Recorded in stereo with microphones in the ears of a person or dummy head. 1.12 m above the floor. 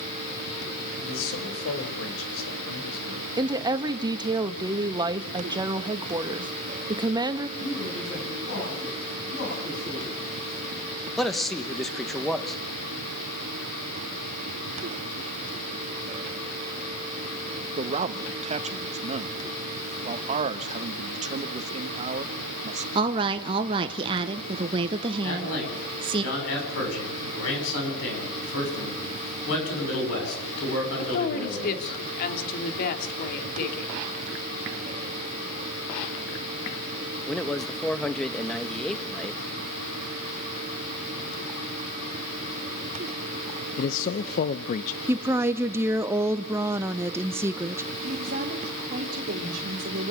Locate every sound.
1.0 s a man speaking: 85° left, 4.5 m
3.4 s a woman speaking: 25° right (ahead or behind), 1.1 m
7.6 s a man speaking: 75° left (ahead or behind), 9.5 m
11.2 s a man speaking: centre (ahead or behind), 1.3 m
17.8 s a man speaking: 40° right (ahead or behind), 1.0 m
22.9 s a woman speaking: 25° right (ahead or behind), 0.7 m
25.2 s a man speaking: 75° left (ahead or behind), 8 m
31.0 s a woman speaking: 55° left (ahead or behind), 2 m
37.3 s a man speaking: 5° left (ahead or behind), 0.9 m
43.8 s a man speaking: 50° left (ahead or behind), 0.6 m
45.1 s a woman speaking: 15° right (ahead or behind), 0.6 m
48.0 s a woman speaking: 50° right (ahead or behind), 2.5 m